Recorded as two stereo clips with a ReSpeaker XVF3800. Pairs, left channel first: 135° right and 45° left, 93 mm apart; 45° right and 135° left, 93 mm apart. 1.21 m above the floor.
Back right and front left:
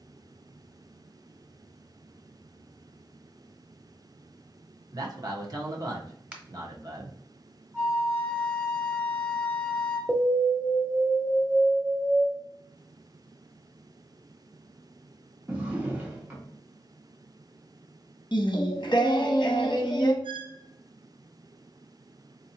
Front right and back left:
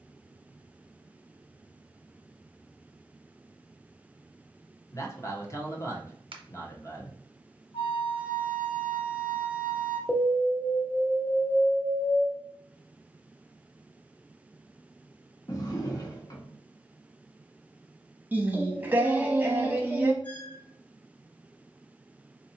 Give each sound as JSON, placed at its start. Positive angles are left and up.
{"t": 4.9, "sound": "a man speaking", "azimuth_deg": 5, "distance_m": 0.9}
{"t": 6.3, "sound": "a finger snap", "azimuth_deg": 125, "distance_m": 0.7}
{"t": 7.7, "sound": "a flute", "azimuth_deg": -25, "distance_m": 1.5}
{"t": 10.1, "sound": "an alarm", "azimuth_deg": -90, "distance_m": 0.7}
{"t": 15.5, "sound": "a drawer", "azimuth_deg": -20, "distance_m": 0.9}
{"t": 18.3, "sound": "singing", "azimuth_deg": -155, "distance_m": 0.7}
{"t": 20.2, "sound": "a squeak", "azimuth_deg": 30, "distance_m": 0.6}